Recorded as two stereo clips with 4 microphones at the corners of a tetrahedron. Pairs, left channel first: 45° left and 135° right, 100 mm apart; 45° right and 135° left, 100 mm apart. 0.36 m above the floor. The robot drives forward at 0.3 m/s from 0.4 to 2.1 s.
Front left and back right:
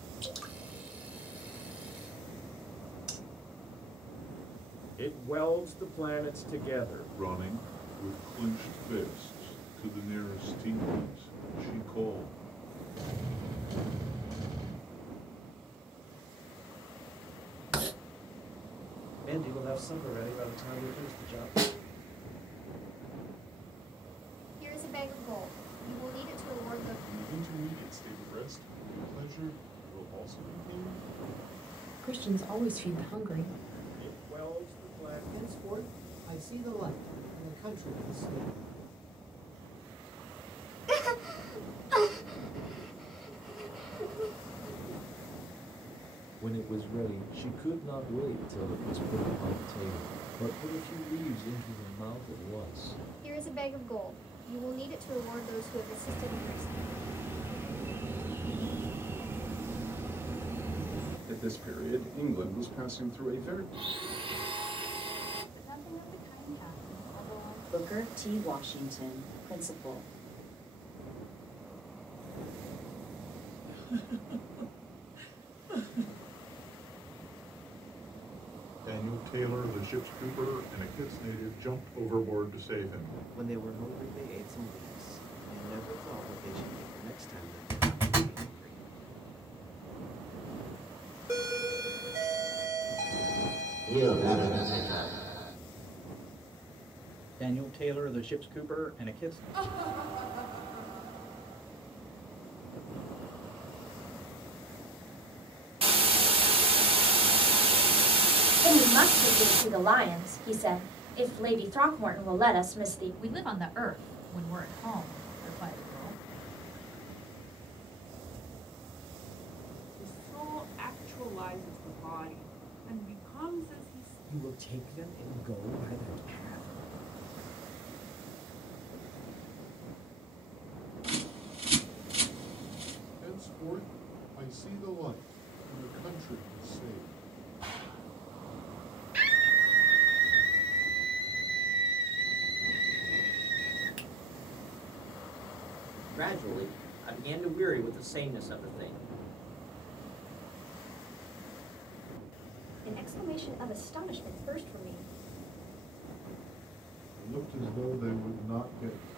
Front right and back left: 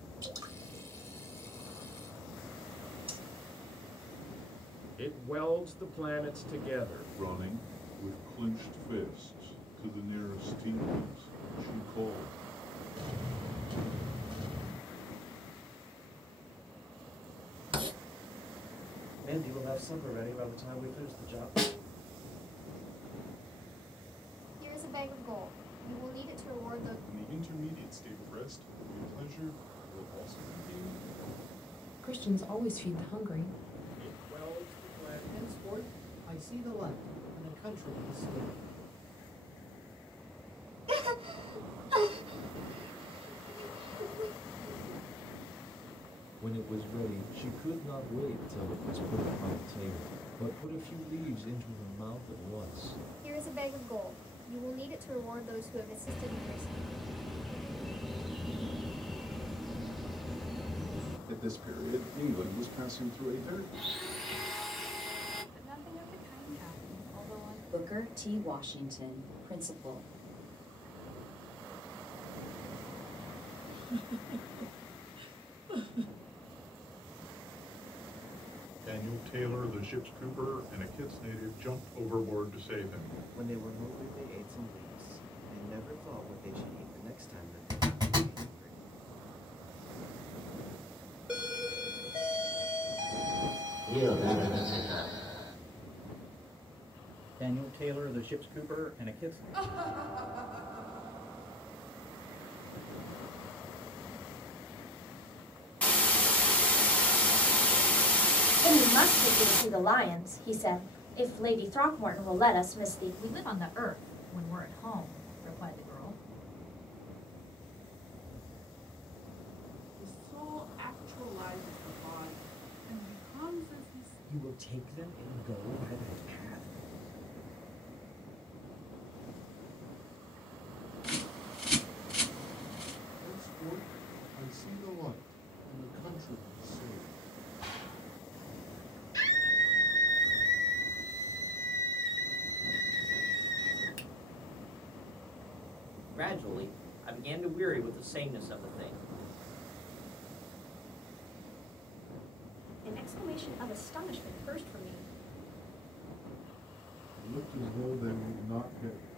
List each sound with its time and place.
0.2 s dripping: 130° left, 1.0 m; by 0.6 s 135° left, 1.1 m
3.1 s breathing: 145° left, 1.0 m
5.0 s a man speaking: 25° left, 0.9 m
7.2 s a man speaking: 160° left, 1.1 m
12.9 s an explosion: 175° left, 1.4 m
17.7 s writing: 150° left, 1.6 m
19.2 s a man speaking: 140° left, 1.5 m
21.6 s a snare drum: 130° right, 1.4 m
24.6 s a woman speaking: 160° left, 1.6 m
27.1 s a man speaking: 135° right, 1.3 m
32.0 s a woman speaking: 85° right, 0.8 m
34.0 s a man speaking: 135° right, 1.9 m
35.3 s a man speaking: 155° right, 1.2 m
40.9 s a gasp: 135° left, 0.6 m
46.4 s a man speaking: 15° left, 0.9 m
53.2 s a woman speaking: 110° left, 0.9 m
56.1 s a bird: 140° right, 0.6 m
61.3 s a man speaking: 170° left, 1.6 m
63.7 s a blender: 135° right, 0.9 m
65.5 s a woman speaking: 60° left, 0.9 m
67.7 s a woman speaking: 160° left, 1.1 m
73.6 s a giggle: 165° left, 1.0 m
78.8 s a man speaking: 155° right, 1.0 m
83.4 s a man speaking: 155° left, 0.8 m
87.7 s a zipper: 165° left, 1.7 m
91.3 s a doorbell: 160° right, 1.3 m
97.4 s a man speaking: 115° left, 0.8 m
99.5 s laughter: 145° right, 2 m
105.8 s a hiss: 120° right, 1.0 m
108.6 s a woman speaking: 90° right, 1.3 m
113.2 s a woman speaking: 55° right, 0.9 m
120.0 s a woman speaking: 135° left, 1.3 m
124.3 s a man speaking: 90° left, 0.8 m
131.0 s a bird: 130° right, 1.6 m
133.2 s a man speaking: 80° right, 1.5 m
137.6 s a gunshot: 140° right, 1.7 m
139.1 s a scream: 75° right, 1.7 m
144.0 s a finger snap: 55° right, 1.2 m
146.2 s a man speaking: 170° right, 1.0 m
152.8 s a woman speaking: 135° right, 1.7 m
157.2 s a man speaking: 155° left, 2 m